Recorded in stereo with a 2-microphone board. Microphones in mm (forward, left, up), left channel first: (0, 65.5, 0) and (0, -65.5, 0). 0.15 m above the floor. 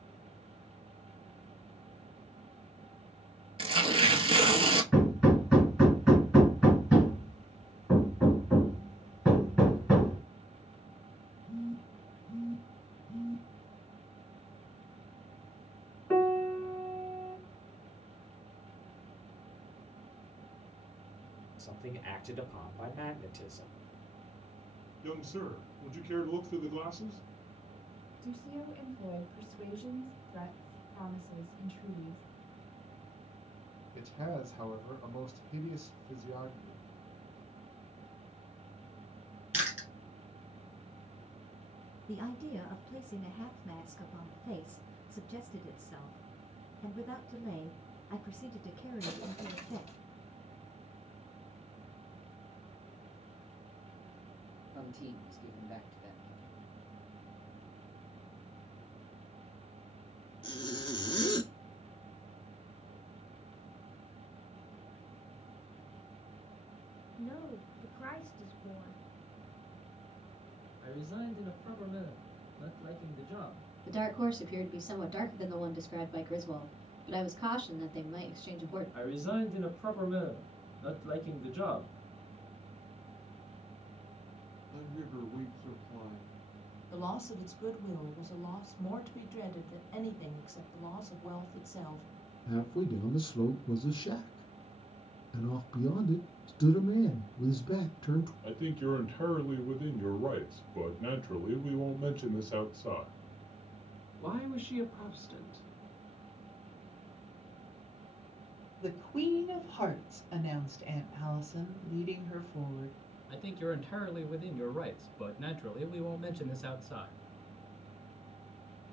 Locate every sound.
3.6 s tearing paper: 45° right (ahead or behind), 0.8 m
4.9 s hammering: 5° right (ahead or behind), 1.5 m
11.5 s a phone buzzing: 40° right (ahead or behind), 2.5 m
16.1 s a piano: 15° left (ahead or behind), 0.8 m
21.6 s a man speaking: 25° right (ahead or behind), 3 m
25.0 s a man speaking: 20° right (ahead or behind), 3 m
28.2 s a woman speaking: 5° left (ahead or behind), 1.7 m
33.9 s a man speaking: 50° right (ahead or behind), 2.5 m
39.5 s chewing: 15° right (ahead or behind), 2.5 m
42.1 s a woman speaking: 10° right (ahead or behind), 1.7 m
49.0 s an explosion: 50° right (ahead or behind), 2.5 m
54.7 s a man speaking: 25° right (ahead or behind), 2.5 m
60.4 s a zipper: 35° left (ahead or behind), 0.5 m
67.2 s a woman speaking: 10° left (ahead or behind), 1.1 m
70.8 s a man speaking: 30° right (ahead or behind), 1.6 m
73.9 s a woman speaking: 35° right (ahead or behind), 1.6 m
78.9 s a man speaking: 5° right (ahead or behind), 1.6 m
84.7 s a man speaking: 35° right (ahead or behind), 1.3 m
86.9 s a woman speaking: 20° left (ahead or behind), 1.0 m
92.5 s a man speaking: 30° left (ahead or behind), 1.2 m
98.4 s a man speaking: 35° right (ahead or behind), 2.5 m
104.2 s a woman speaking: 15° right (ahead or behind), 1.6 m
108.8 s a woman speaking: 50° right (ahead or behind), 2 m
113.3 s a man speaking: 5° left (ahead or behind), 1.2 m